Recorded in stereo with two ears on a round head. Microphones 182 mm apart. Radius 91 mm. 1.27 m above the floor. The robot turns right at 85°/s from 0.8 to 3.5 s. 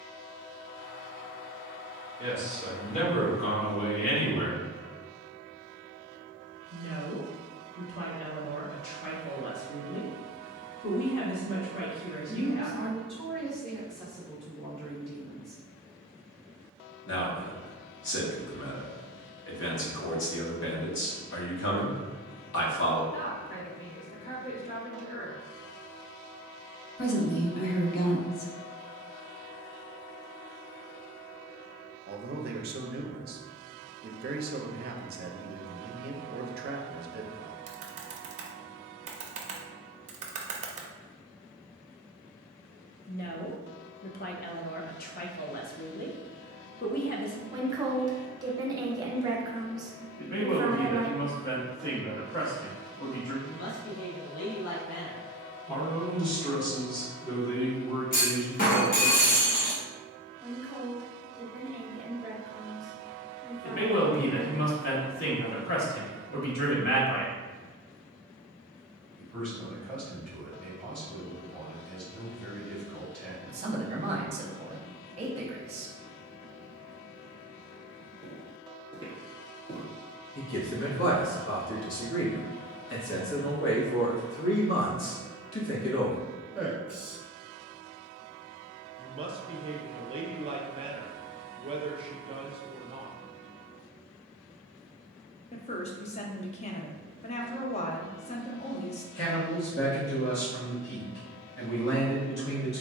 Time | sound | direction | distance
2.2 | a man speaking | 30° right | 1.8 m
6.7 | a woman speaking | 65° left (ahead or behind) | 1.9 m
12.3 | a woman speaking | 5° left (ahead or behind) | 1.2 m
17.1 | a man speaking | 65° left (ahead or behind) | 1.1 m
23.1 | a woman speaking | 35° left (ahead or behind) | 1.1 m
27.0 | a woman speaking | 50° left (ahead or behind) | 0.8 m
32.1 | a man speaking | 50° right (ahead or behind) | 0.5 m
37.7 | typing on a keyboard | 35° right (ahead or behind) | 0.5 m
43.1 | a woman speaking | 45° left (ahead or behind) | 0.6 m
47.5 | a woman speaking | 20° right (ahead or behind) | 0.7 m
50.2 | a man speaking | 45° left (ahead or behind) | 1.1 m
53.4 | a woman speaking | 85° left | 0.7 m
55.7 | a man speaking | 20° left (ahead or behind) | 1.3 m
58.1 | a clunk | 45° left (ahead or behind) | 1.0 m
60.4 | a woman speaking | centre (ahead or behind) | 1.5 m
63.6 | a man speaking | 50° left (ahead or behind) | 1.2 m
69.2 | a man speaking | 5° left (ahead or behind) | 1.8 m
73.5 | a man speaking | 35° right (ahead or behind) | 0.8 m
78.2 | footsteps | 5° left (ahead or behind) | 1.2 m
80.3 | a man speaking | 65° left (ahead or behind) | 1.1 m
86.5 | a man speaking | 5° right (ahead or behind) | 0.7 m
89.0 | a woman speaking | 25° right (ahead or behind) | 0.5 m
95.5 | a woman speaking | 35° left (ahead or behind) | 0.6 m
99.2 | a man speaking | 55° left (ahead or behind) | 1.0 m